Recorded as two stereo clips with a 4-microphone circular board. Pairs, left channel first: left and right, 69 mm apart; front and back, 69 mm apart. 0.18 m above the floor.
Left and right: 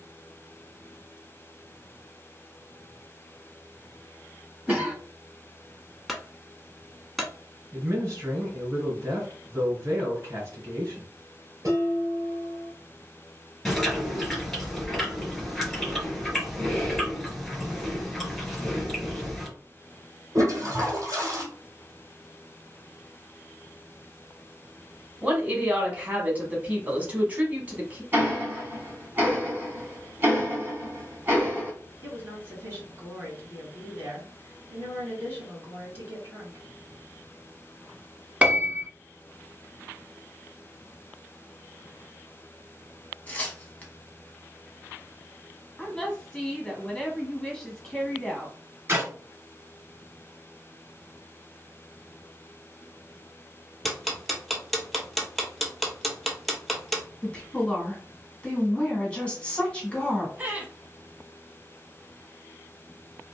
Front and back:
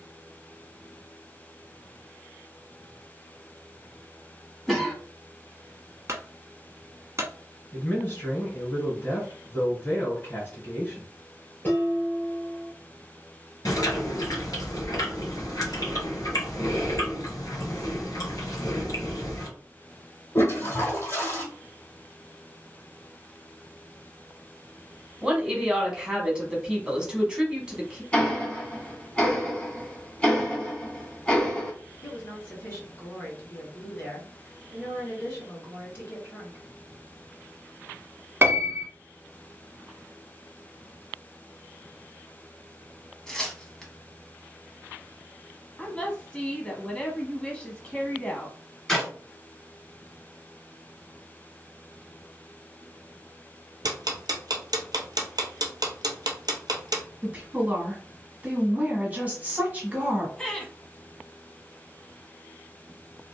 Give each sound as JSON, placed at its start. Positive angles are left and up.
{"t": 4.7, "sound": "a cough", "azimuth_deg": -85, "distance_m": 1.5}
{"t": 6.1, "sound": "a clunk", "azimuth_deg": 180, "distance_m": 0.7}
{"t": 7.7, "sound": "a man speaking", "azimuth_deg": -50, "distance_m": 2.0}
{"t": 11.6, "sound": "dishes clattering", "azimuth_deg": -55, "distance_m": 1.9}
{"t": 13.7, "sound": "chewing", "azimuth_deg": 0, "distance_m": 2.0}
{"t": 20.4, "sound": "a toilet flushing", "azimuth_deg": -45, "distance_m": 1.7}
{"t": 25.2, "sound": "a woman speaking", "azimuth_deg": -120, "distance_m": 1.1}
{"t": 28.1, "sound": "ticking", "azimuth_deg": -55, "distance_m": 1.2}
{"t": 32.0, "sound": "a woman speaking", "azimuth_deg": -40, "distance_m": 2.0}
{"t": 38.4, "sound": "a piano", "azimuth_deg": -150, "distance_m": 0.9}
{"t": 43.3, "sound": "tearing paper", "azimuth_deg": 70, "distance_m": 0.8}
{"t": 45.8, "sound": "a woman speaking", "azimuth_deg": 35, "distance_m": 1.0}
{"t": 48.9, "sound": "a clap", "azimuth_deg": -70, "distance_m": 1.1}
{"t": 53.9, "sound": "ticking", "azimuth_deg": 180, "distance_m": 0.8}
{"t": 57.2, "sound": "a woman speaking", "azimuth_deg": 145, "distance_m": 1.3}
{"t": 60.4, "sound": "laughter", "azimuth_deg": -60, "distance_m": 1.0}